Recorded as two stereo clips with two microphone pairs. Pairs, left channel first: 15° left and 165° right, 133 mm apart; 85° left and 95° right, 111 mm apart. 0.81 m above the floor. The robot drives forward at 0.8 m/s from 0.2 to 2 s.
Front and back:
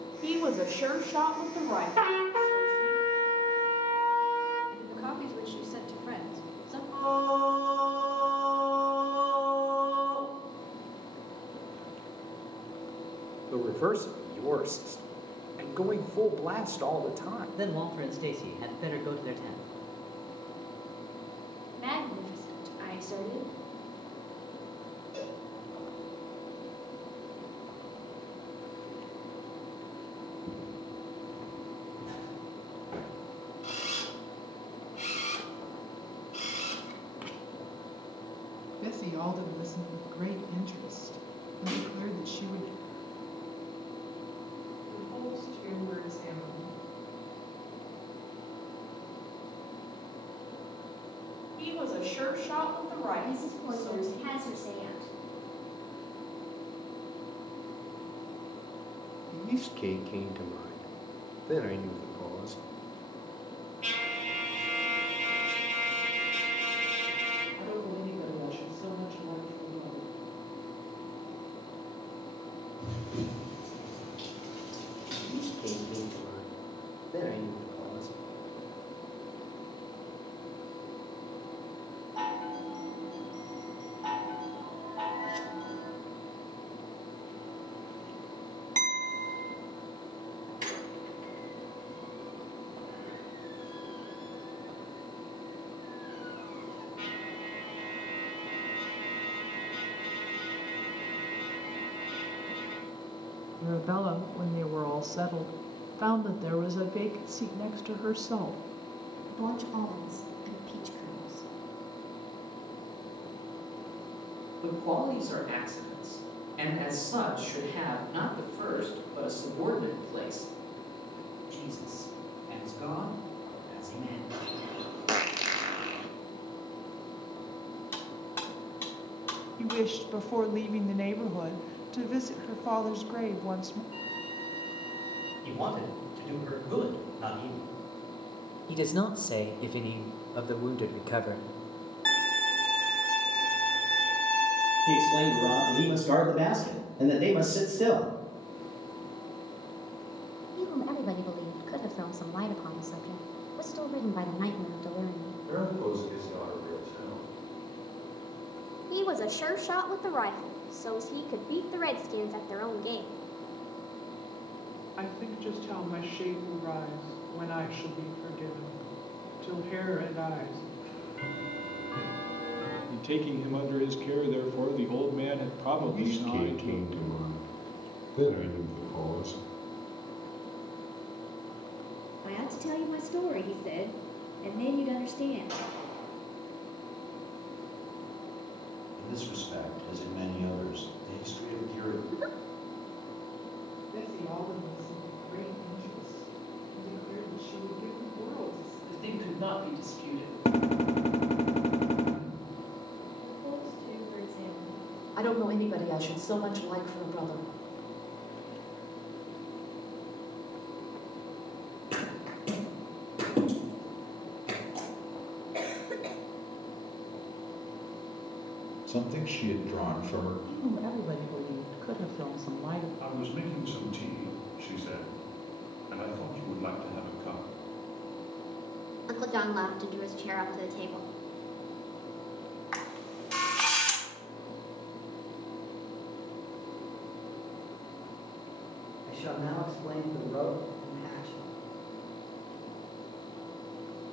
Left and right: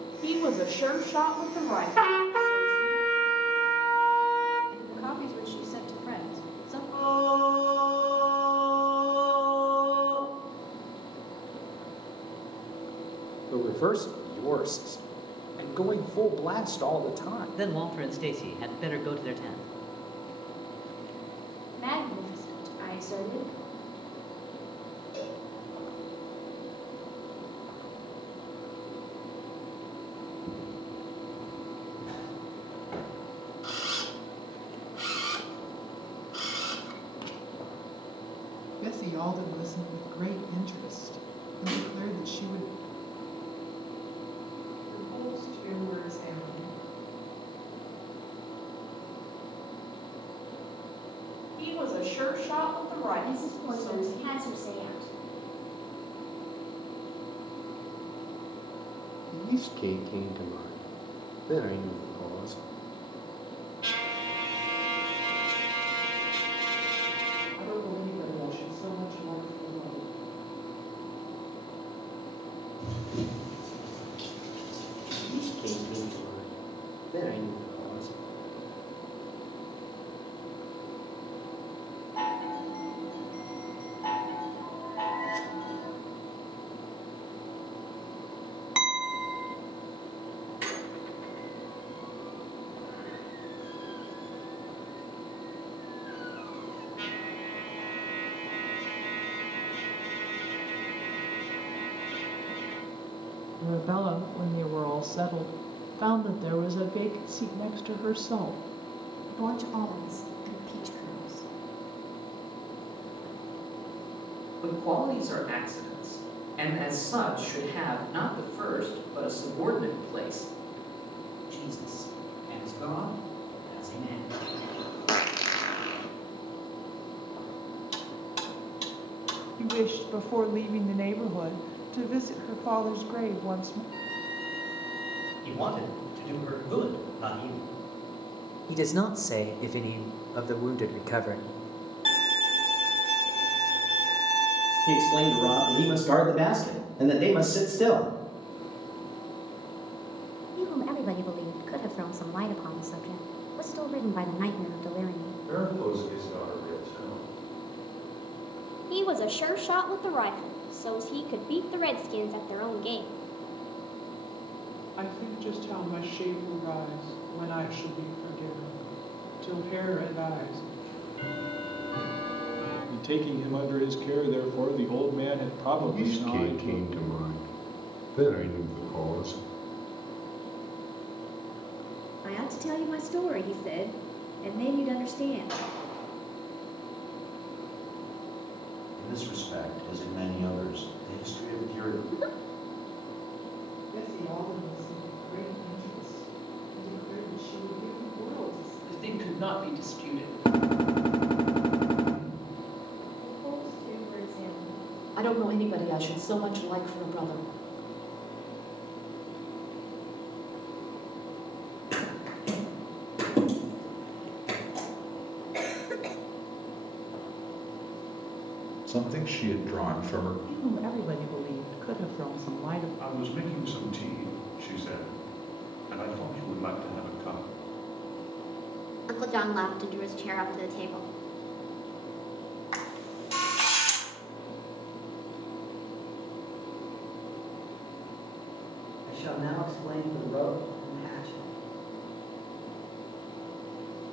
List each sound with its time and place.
0.2 s a woman speaking: 110° left, 1.1 m; by 3.0 s 155° left, 2.0 m
2.0 s a trumpet: 165° left, 1.9 m
4.7 s a woman speaking: 145° left, 1.4 m
6.9 s singing: 120° left, 1.8 m
13.5 s a man speaking: 130° left, 0.7 m
17.6 s a man speaking: 170° left, 0.6 m
21.8 s a woman speaking: 145° left, 1.6 m
25.1 s a cowbell: 125° left, 3 m
30.5 s footsteps: 175° left, 2.0 m; by 33.1 s 155° left, 4 m
33.6 s a camera shutter: 30° left, 1.5 m
37.2 s writing: 115° left, 1.0 m
38.8 s a woman speaking: 135° right, 0.9 m
41.7 s a snare drum: 135° left, 4 m
44.9 s a woman speaking: 100° left, 4.5 m
51.6 s a woman speaking: 105° left, 4.5 m
53.2 s a woman speaking: 125° left, 1.8 m
59.3 s a man speaking: 100° left, 0.8 m
63.8 s a trumpet: 150° right, 3 m
67.6 s a woman speaking: 160° right, 2 m
72.8 s running footsteps: 140° left, 3 m
75.2 s a man speaking: 80° left, 1.4 m
82.2 s a chime: 145° left, 1.5 m
88.8 s a clink: straight behind, 0.6 m
90.6 s a squeak: 170° right, 1.4 m
97.0 s a trumpet: 145° left, 3 m
103.6 s a woman speaking: 115° right, 0.7 m
109.3 s a woman speaking: 150° right, 1.3 m
114.6 s a man speaking: 170° right, 3 m
121.5 s a man speaking: 130° left, 3.5 m
124.3 s a bird: 135° left, 0.9 m
127.9 s cutlery clinking: 85° left, 1.3 m
129.6 s a woman speaking: 85° right, 0.6 m
133.9 s a flute: 55° left, 1.9 m
135.4 s a man speaking: 135° left, 3.5 m
138.7 s a man speaking: 45° left, 0.6 m
142.1 s a violin: 90° left, 1.8 m
144.9 s a man speaking: 175° left, 2.5 m
150.6 s a woman speaking: 30° left, 0.7 m
155.5 s a man speaking: 165° left, 4 m
158.9 s a woman speaking: 70° left, 0.5 m
165.0 s a woman speaking: 115° left, 1.9 m
170.8 s ticking: 115° left, 1.5 m
172.9 s a man speaking: 145° right, 0.9 m
175.8 s a man speaking: 45° left, 1.7 m
182.2 s a woman speaking: 20° left, 1.6 m
185.5 s a gunshot: 160° left, 4 m
189.0 s a man speaking: 175° right, 3.5 m
192.0 s a giggle: 130° left, 0.6 m
193.9 s a woman speaking: 115° left, 2 m
198.9 s a woman speaking: 165° left, 4 m
200.4 s a gunshot: 45° left, 0.6 m
203.2 s a woman speaking: 175° right, 3 m
205.2 s a woman speaking: 70° left, 1.3 m
211.9 s a thud: 145° left, 4 m
215.5 s a cough: 175° left, 1.2 m
218.9 s a man speaking: 20° left, 1.9 m
220.5 s a woman speaking: 155° right, 0.6 m
223.0 s a man speaking: 160° left, 3.5 m
229.1 s a woman speaking: 165° left, 1.2 m
232.7 s a camera shutter: 95° left, 1.4 m
239.1 s a man speaking: 110° left, 3 m